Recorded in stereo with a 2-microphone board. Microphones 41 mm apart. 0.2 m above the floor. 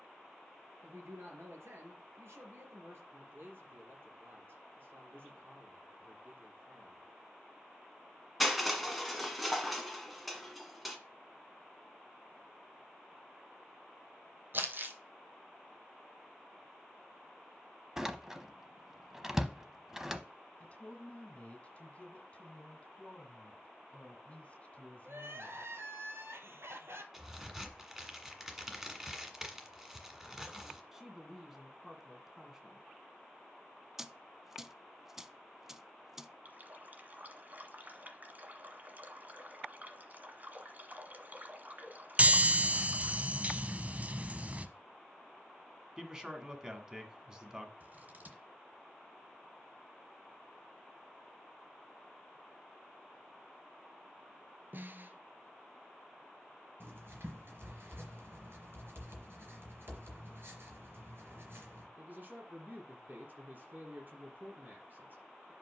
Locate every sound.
0.8 s a man speaking: 70° right (ahead or behind), 3.5 m
3.1 s a man speaking: 55° right (ahead or behind), 4 m
8.4 s crushing: centre (ahead or behind), 1.5 m
14.5 s crumpling: 50° right (ahead or behind), 1.4 m
18.0 s a door slam: 10° right (ahead or behind), 0.8 m
20.6 s a woman speaking: 30° left (ahead or behind), 1.8 m
25.1 s crying: 70° right (ahead or behind), 1.0 m
27.1 s a crack: 10° right (ahead or behind), 1.6 m
30.9 s a woman speaking: 10° right (ahead or behind), 2.0 m
34.0 s a dropped coin: 10° right (ahead or behind), 0.5 m
36.5 s a running tap: 40° right (ahead or behind), 1.3 m
42.2 s a chime: 35° right (ahead or behind), 0.6 m
46.0 s a man speaking: 15° right (ahead or behind), 1.7 m
47.8 s scissors: 35° right (ahead or behind), 1.5 m
54.7 s a snare drum: 50° right (ahead or behind), 0.8 m
56.8 s writing: 65° right (ahead or behind), 4 m
62.0 s a man speaking: 45° right (ahead or behind), 2 m